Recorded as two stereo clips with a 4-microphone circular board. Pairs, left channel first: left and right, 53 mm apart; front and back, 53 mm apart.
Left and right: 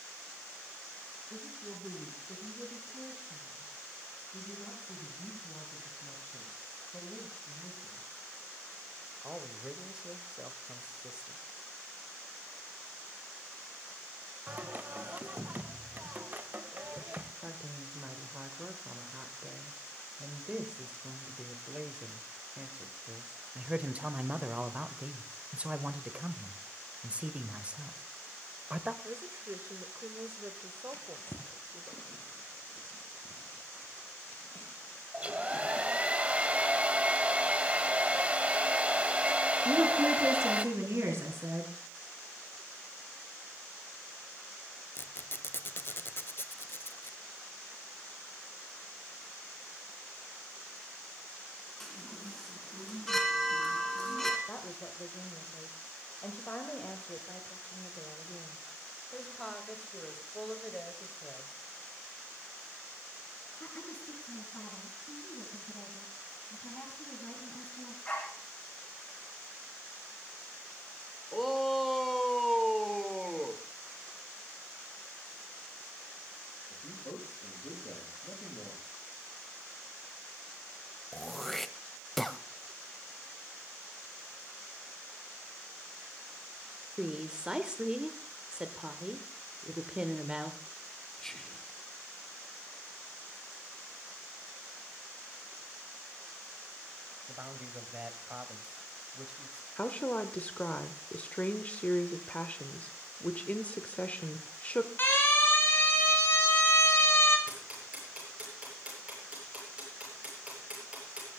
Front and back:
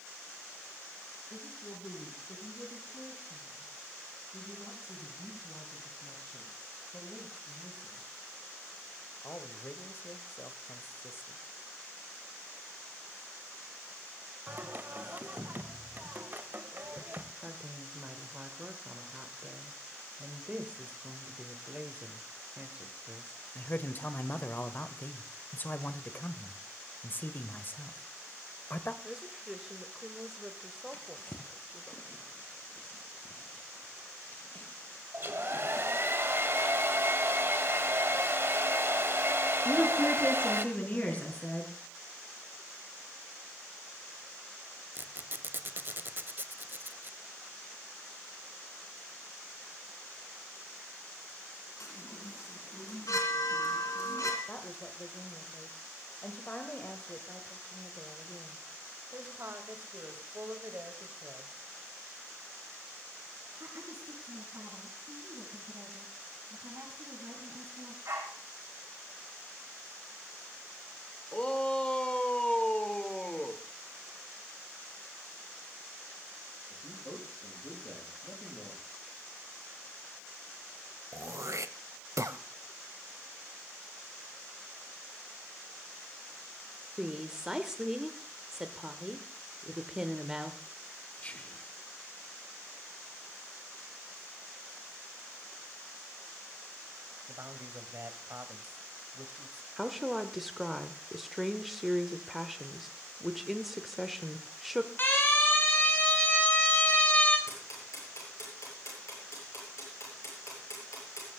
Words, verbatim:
Is it your belief that you will be cared for? Did you not see the deep waters of nature that lives in wisdom? All rigorously self-consistent. Hunting is mighty hard work on a hot day, and this is going to be a blazer, answered Chris. I heard him tell my mother all about thee, and so I wanted to come here and see thee myself. Art thou? There's a tradition that Queen Elizabeth herself once was on. You have few tasting souvenirs, I said. That was what Virginia said, and she finally answered it by touching the veil again. His pockets were as full of it as his head. I, I could speak to my father. He knew what was over, and perhaps he was right in his head. Oh! A few boats and a good guy, nothing more. Precisely, said Polly, with a pin in her mouth. Gee. The boundaries of that province. Which is... How shall I describe the strange series of passions which in succession shook...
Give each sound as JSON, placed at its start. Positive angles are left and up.
{"t": 1.3, "sound": "a woman speaking", "azimuth_deg": -10, "distance_m": 5.0}
{"t": 4.3, "sound": "a man speaking", "azimuth_deg": 35, "distance_m": 4.0}
{"t": 9.2, "sound": "a man speaking", "azimuth_deg": -20, "distance_m": 1.5}
{"t": 14.5, "sound": "singing", "azimuth_deg": -140, "distance_m": 0.8}
{"t": 17.4, "sound": "a woman speaking", "azimuth_deg": -145, "distance_m": 1.5}
{"t": 23.6, "sound": "a man speaking", "azimuth_deg": -35, "distance_m": 1.1}
{"t": 29.0, "sound": "a woman speaking", "azimuth_deg": -105, "distance_m": 1.3}
{"t": 30.9, "sound": "a drawer", "azimuth_deg": 45, "distance_m": 3.0}
{"t": 35.1, "sound": "a hair dryer", "azimuth_deg": -150, "distance_m": 1.1}
{"t": 39.6, "sound": "a woman speaking", "azimuth_deg": -60, "distance_m": 4.0}
{"t": 45.0, "sound": "a squeak", "azimuth_deg": 130, "distance_m": 0.6}
{"t": 51.8, "sound": "a chime", "azimuth_deg": 5, "distance_m": 2.5}
{"t": 54.5, "sound": "a woman speaking", "azimuth_deg": 40, "distance_m": 1.7}
{"t": 59.1, "sound": "a woman speaking", "azimuth_deg": 175, "distance_m": 2.0}
{"t": 63.6, "sound": "a woman speaking", "azimuth_deg": 145, "distance_m": 6.0}
{"t": 68.0, "sound": "a dog barking", "azimuth_deg": 155, "distance_m": 5.5}
{"t": 71.3, "sound": "a shout", "azimuth_deg": 0, "distance_m": 1.3}
{"t": 76.7, "sound": "a man speaking", "azimuth_deg": 50, "distance_m": 8.0}
{"t": 81.1, "sound": "throat clearing", "azimuth_deg": 175, "distance_m": 0.7}
{"t": 87.0, "sound": "a woman speaking", "azimuth_deg": -125, "distance_m": 1.1}
{"t": 91.2, "sound": "whispering", "azimuth_deg": 15, "distance_m": 0.8}
{"t": 97.3, "sound": "a man speaking", "azimuth_deg": -155, "distance_m": 1.6}
{"t": 99.8, "sound": "a woman speaking", "azimuth_deg": 90, "distance_m": 0.9}
{"t": 105.0, "sound": "a siren", "azimuth_deg": 45, "distance_m": 5.0}
{"t": 107.5, "sound": "ticking", "azimuth_deg": -25, "distance_m": 9.5}